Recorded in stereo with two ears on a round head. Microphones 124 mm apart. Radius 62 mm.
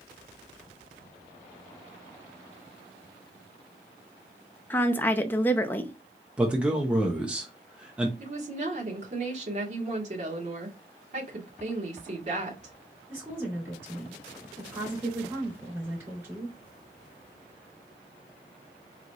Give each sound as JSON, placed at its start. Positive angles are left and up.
{"t": 4.7, "sound": "a woman speaking", "side_deg": 15, "distance_m": 0.6}
{"t": 6.4, "sound": "a man speaking", "side_deg": -10, "distance_m": 0.8}
{"t": 8.2, "sound": "a woman speaking", "side_deg": -50, "distance_m": 1.8}
{"t": 13.1, "sound": "a woman speaking", "side_deg": -15, "distance_m": 2.5}